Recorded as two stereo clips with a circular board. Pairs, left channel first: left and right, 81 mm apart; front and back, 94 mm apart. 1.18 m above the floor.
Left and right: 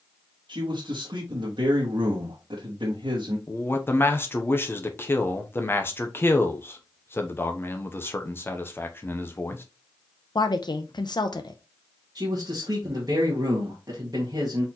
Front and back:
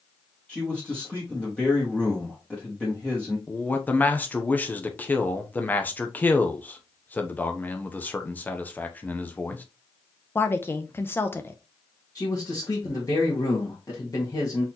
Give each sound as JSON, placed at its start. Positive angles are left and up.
{"t": 0.5, "sound": "a man speaking", "azimuth_deg": -80, "distance_m": 1.3}
{"t": 3.5, "sound": "a man speaking", "azimuth_deg": 55, "distance_m": 0.8}
{"t": 10.3, "sound": "a woman speaking", "azimuth_deg": 65, "distance_m": 0.8}
{"t": 12.2, "sound": "a man speaking", "azimuth_deg": -50, "distance_m": 1.6}